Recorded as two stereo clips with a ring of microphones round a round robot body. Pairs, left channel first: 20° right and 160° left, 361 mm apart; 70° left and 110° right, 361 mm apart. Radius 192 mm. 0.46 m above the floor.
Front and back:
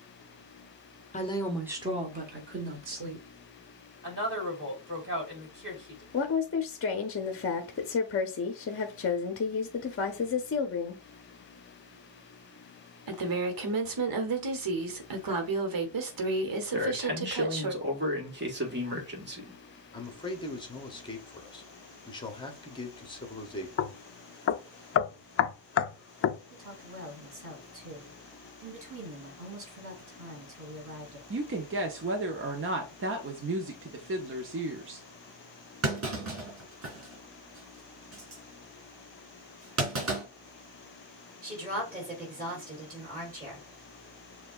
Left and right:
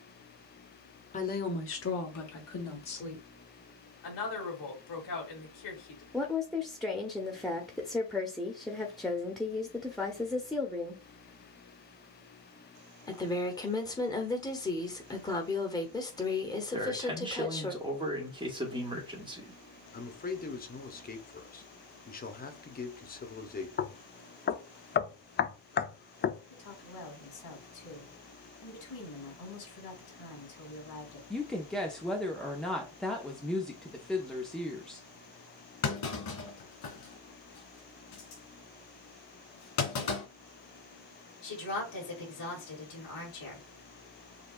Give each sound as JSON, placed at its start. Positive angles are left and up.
{"t": 1.1, "sound": "a woman speaking", "azimuth_deg": 20, "distance_m": 1.0}
{"t": 4.0, "sound": "a woman speaking", "azimuth_deg": 100, "distance_m": 3.0}
{"t": 6.1, "sound": "a woman speaking", "azimuth_deg": -20, "distance_m": 0.8}
{"t": 13.1, "sound": "a woman speaking", "azimuth_deg": 145, "distance_m": 1.3}
{"t": 16.7, "sound": "a man speaking", "azimuth_deg": 180, "distance_m": 1.5}
{"t": 19.9, "sound": "a man speaking", "azimuth_deg": 40, "distance_m": 1.0}
{"t": 23.8, "sound": "knocking", "azimuth_deg": 15, "distance_m": 0.5}
{"t": 26.5, "sound": "a woman speaking", "azimuth_deg": 105, "distance_m": 3.0}
{"t": 31.3, "sound": "a woman speaking", "azimuth_deg": 155, "distance_m": 0.8}
{"t": 35.8, "sound": "a clunk", "azimuth_deg": 100, "distance_m": 3.5}
{"t": 41.4, "sound": "a woman speaking", "azimuth_deg": 90, "distance_m": 3.0}